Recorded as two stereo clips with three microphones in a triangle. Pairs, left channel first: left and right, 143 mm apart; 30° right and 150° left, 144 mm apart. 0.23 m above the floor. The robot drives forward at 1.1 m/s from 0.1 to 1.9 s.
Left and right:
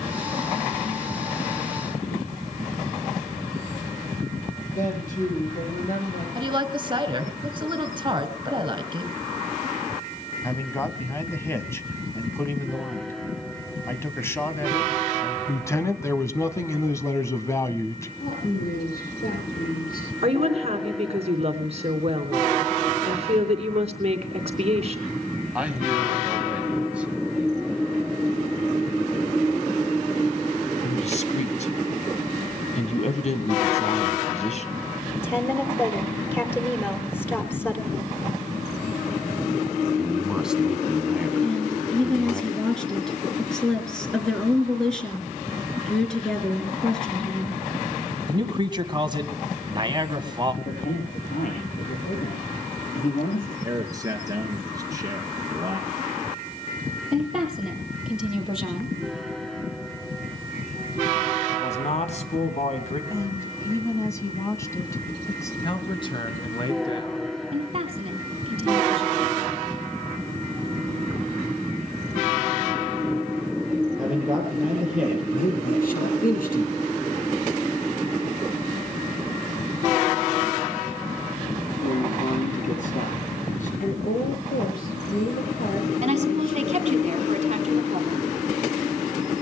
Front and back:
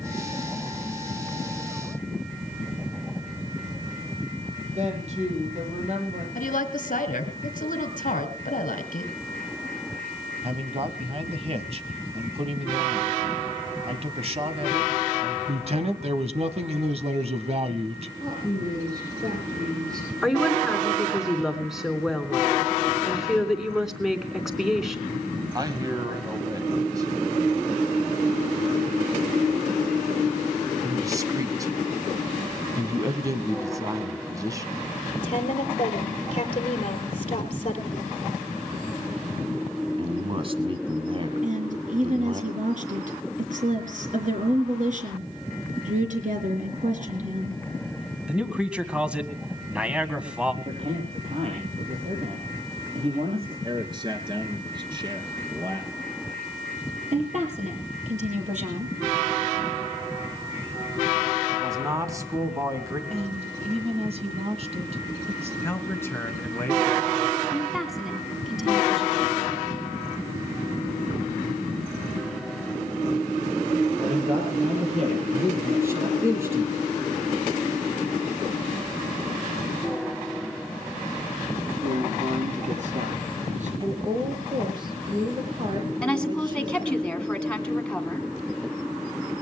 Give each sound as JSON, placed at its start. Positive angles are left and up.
{"t": 4.7, "sound": "a woman speaking", "azimuth_deg": 110, "distance_m": 9.0}
{"t": 6.3, "sound": "a woman speaking", "azimuth_deg": -30, "distance_m": 2.0}
{"t": 10.4, "sound": "a man speaking", "azimuth_deg": 155, "distance_m": 1.3}
{"t": 15.5, "sound": "a man speaking", "azimuth_deg": 150, "distance_m": 1.2}
{"t": 18.2, "sound": "a woman speaking", "azimuth_deg": 85, "distance_m": 9.0}
{"t": 20.2, "sound": "a woman speaking", "azimuth_deg": -125, "distance_m": 2.5}
{"t": 25.6, "sound": "a man speaking", "azimuth_deg": -165, "distance_m": 1.8}
{"t": 30.8, "sound": "a man speaking", "azimuth_deg": 90, "distance_m": 2.0}
{"t": 35.2, "sound": "a woman speaking", "azimuth_deg": 15, "distance_m": 4.5}
{"t": 40.0, "sound": "a man speaking", "azimuth_deg": -170, "distance_m": 1.5}
{"t": 41.4, "sound": "a woman speaking", "azimuth_deg": 175, "distance_m": 3.5}
{"t": 48.3, "sound": "a man speaking", "azimuth_deg": -130, "distance_m": 1.8}
{"t": 50.6, "sound": "a man speaking", "azimuth_deg": 105, "distance_m": 5.5}
{"t": 53.6, "sound": "a man speaking", "azimuth_deg": -155, "distance_m": 3.0}
{"t": 57.1, "sound": "a woman speaking", "azimuth_deg": -175, "distance_m": 6.0}
{"t": 61.5, "sound": "a man speaking", "azimuth_deg": 90, "distance_m": 2.5}
{"t": 63.1, "sound": "a woman speaking", "azimuth_deg": 150, "distance_m": 1.9}
{"t": 65.6, "sound": "a man speaking", "azimuth_deg": 40, "distance_m": 2.5}
{"t": 67.5, "sound": "a woman speaking", "azimuth_deg": -120, "distance_m": 2.5}
{"t": 74.0, "sound": "a man speaking", "azimuth_deg": -175, "distance_m": 8.5}
{"t": 75.3, "sound": "a man speaking", "azimuth_deg": 75, "distance_m": 5.5}
{"t": 81.8, "sound": "a man speaking", "azimuth_deg": 115, "distance_m": 6.5}
{"t": 83.8, "sound": "a woman speaking", "azimuth_deg": 90, "distance_m": 4.5}
{"t": 86.0, "sound": "a woman speaking", "azimuth_deg": -110, "distance_m": 2.5}